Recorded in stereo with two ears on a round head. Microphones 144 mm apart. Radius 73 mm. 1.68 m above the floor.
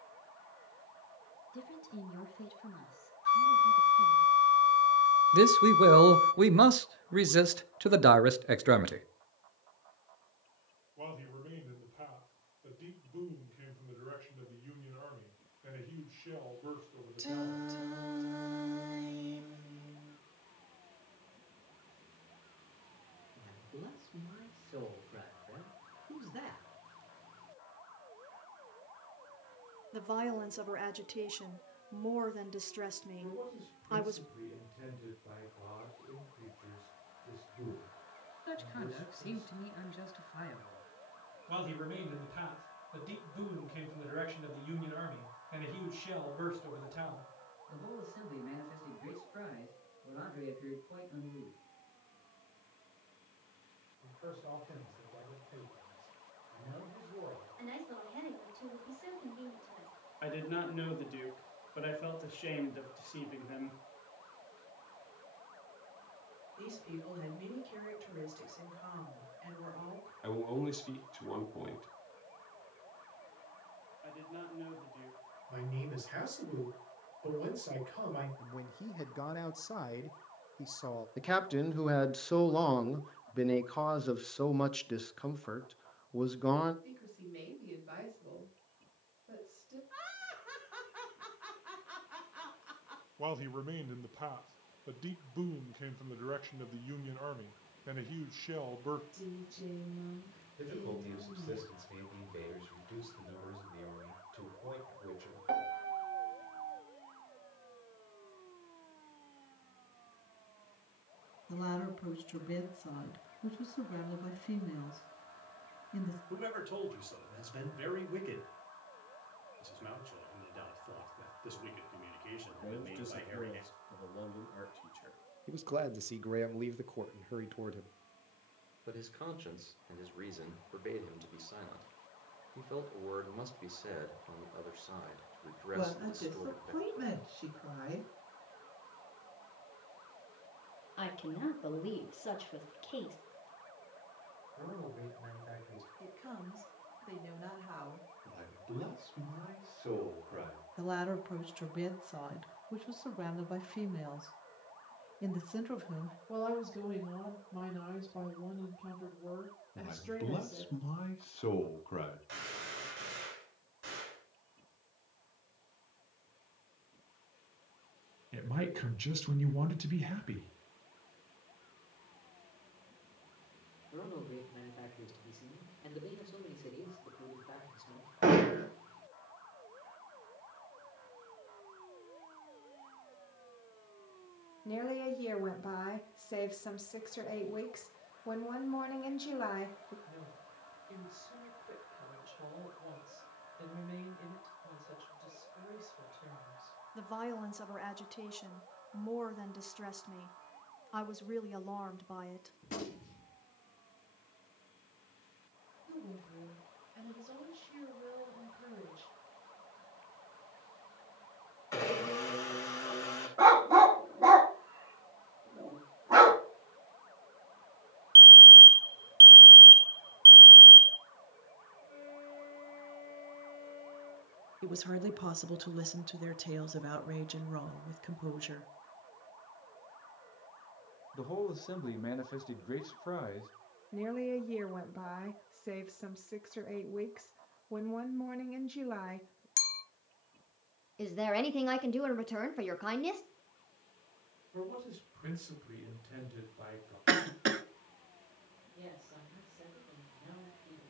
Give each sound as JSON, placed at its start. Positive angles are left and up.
{"t": 1.5, "sound": "a woman speaking", "side_deg": 70, "distance_m": 2.0}
{"t": 3.2, "sound": "a flute", "side_deg": 70, "distance_m": 0.8}
{"t": 5.3, "sound": "a man speaking", "side_deg": -80, "distance_m": 0.6}
{"t": 11.0, "sound": "a man speaking", "side_deg": -60, "distance_m": 5.5}
{"t": 17.2, "sound": "singing", "side_deg": -15, "distance_m": 1.0}
{"t": 23.4, "sound": "a man speaking", "side_deg": -55, "distance_m": 3.5}
{"t": 29.9, "sound": "a woman speaking", "side_deg": -50, "distance_m": 0.8}
{"t": 33.2, "sound": "a man speaking", "side_deg": -85, "distance_m": 5.5}
{"t": 38.5, "sound": "a man speaking", "side_deg": 70, "distance_m": 2.5}
{"t": 41.5, "sound": "a man speaking", "side_deg": -70, "distance_m": 9.0}
{"t": 47.7, "sound": "a man speaking", "side_deg": -85, "distance_m": 9.0}
{"t": 54.0, "sound": "a man speaking", "side_deg": -80, "distance_m": 7.0}
{"t": 57.6, "sound": "a woman speaking", "side_deg": -65, "distance_m": 8.0}
{"t": 60.2, "sound": "a man speaking", "side_deg": 55, "distance_m": 4.0}
{"t": 66.6, "sound": "a woman speaking", "side_deg": -70, "distance_m": 6.0}
{"t": 70.2, "sound": "a man speaking", "side_deg": 0, "distance_m": 4.0}
{"t": 74.0, "sound": "a man speaking", "side_deg": -50, "distance_m": 4.0}
{"t": 75.5, "sound": "a man speaking", "side_deg": -80, "distance_m": 7.5}
{"t": 78.4, "sound": "a man speaking", "side_deg": 20, "distance_m": 0.6}
{"t": 81.2, "sound": "a man speaking", "side_deg": 5, "distance_m": 0.7}
{"t": 86.8, "sound": "a woman speaking", "side_deg": -80, "distance_m": 6.5}
{"t": 89.9, "sound": "laughter", "side_deg": -10, "distance_m": 3.0}
{"t": 93.2, "sound": "a man speaking", "side_deg": -25, "distance_m": 0.7}
{"t": 99.1, "sound": "a woman speaking", "side_deg": -75, "distance_m": 7.0}
{"t": 100.6, "sound": "a man speaking", "side_deg": -85, "distance_m": 6.5}
{"t": 105.5, "sound": "a piano", "side_deg": -75, "distance_m": 2.5}
{"t": 111.5, "sound": "a woman speaking", "side_deg": 75, "distance_m": 3.0}
{"t": 116.3, "sound": "a man speaking", "side_deg": -60, "distance_m": 3.0}
{"t": 122.6, "sound": "a man speaking", "side_deg": 75, "distance_m": 2.5}
{"t": 125.5, "sound": "a man speaking", "side_deg": -40, "distance_m": 0.6}
{"t": 128.9, "sound": "a man speaking", "side_deg": -50, "distance_m": 1.6}
{"t": 135.7, "sound": "a woman speaking", "side_deg": -75, "distance_m": 4.5}
{"t": 141.0, "sound": "a woman speaking", "side_deg": 45, "distance_m": 3.0}
{"t": 144.6, "sound": "a man speaking", "side_deg": -85, "distance_m": 6.0}
{"t": 146.0, "sound": "a woman speaking", "side_deg": -15, "distance_m": 3.0}
{"t": 148.2, "sound": "a man speaking", "side_deg": -50, "distance_m": 4.5}
{"t": 150.8, "sound": "a woman speaking", "side_deg": -5, "distance_m": 1.7}
{"t": 156.3, "sound": "a woman speaking", "side_deg": -5, "distance_m": 2.5}
{"t": 159.8, "sound": "a man speaking", "side_deg": 40, "distance_m": 1.3}
{"t": 162.3, "sound": "a gunshot", "side_deg": -85, "distance_m": 6.5}
{"t": 168.3, "sound": "a man speaking", "side_deg": -40, "distance_m": 1.7}
{"t": 173.9, "sound": "a man speaking", "side_deg": 35, "distance_m": 4.5}
{"t": 178.2, "sound": "hammering", "side_deg": -55, "distance_m": 3.0}
{"t": 184.7, "sound": "a woman speaking", "side_deg": 30, "distance_m": 2.0}
{"t": 190.1, "sound": "a woman speaking", "side_deg": -85, "distance_m": 8.5}
{"t": 196.9, "sound": "a woman speaking", "side_deg": 0, "distance_m": 0.9}
{"t": 202.6, "sound": "a gunshot", "side_deg": 50, "distance_m": 2.0}
{"t": 205.9, "sound": "a woman speaking", "side_deg": -75, "distance_m": 8.0}
{"t": 211.7, "sound": "a blender", "side_deg": 20, "distance_m": 4.5}
{"t": 213.4, "sound": "a dog barking", "side_deg": -20, "distance_m": 1.4}
{"t": 218.2, "sound": "a fire alarm", "side_deg": -20, "distance_m": 0.6}
{"t": 221.8, "sound": "a flute", "side_deg": -60, "distance_m": 7.0}
{"t": 224.6, "sound": "a woman speaking", "side_deg": -85, "distance_m": 0.7}
{"t": 231.1, "sound": "a man speaking", "side_deg": 25, "distance_m": 0.9}
{"t": 233.9, "sound": "a woman speaking", "side_deg": -5, "distance_m": 0.7}
{"t": 239.6, "sound": "a clink", "side_deg": 50, "distance_m": 0.9}
{"t": 241.0, "sound": "a woman speaking", "side_deg": 0, "distance_m": 0.6}
{"t": 244.5, "sound": "a man speaking", "side_deg": -85, "distance_m": 4.5}
{"t": 247.1, "sound": "a cough", "side_deg": -75, "distance_m": 1.1}
{"t": 248.7, "sound": "a woman speaking", "side_deg": -60, "distance_m": 6.5}